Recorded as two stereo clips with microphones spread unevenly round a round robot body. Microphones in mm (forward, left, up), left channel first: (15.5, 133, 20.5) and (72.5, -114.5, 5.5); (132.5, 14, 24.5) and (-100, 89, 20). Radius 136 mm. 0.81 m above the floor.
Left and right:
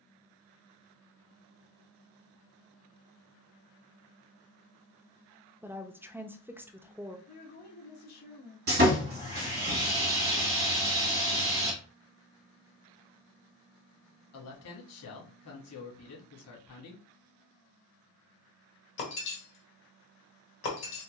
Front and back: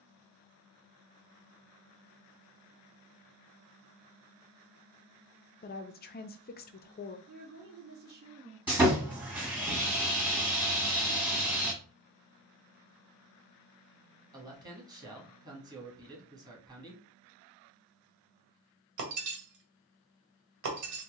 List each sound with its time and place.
5.6 s a woman speaking: 5° right, 0.6 m
7.3 s a woman speaking: 120° left, 1.8 m
8.7 s sawing: 115° right, 1.7 m
14.3 s a man speaking: 90° left, 1.7 m
19.0 s breaking glass: 155° left, 1.4 m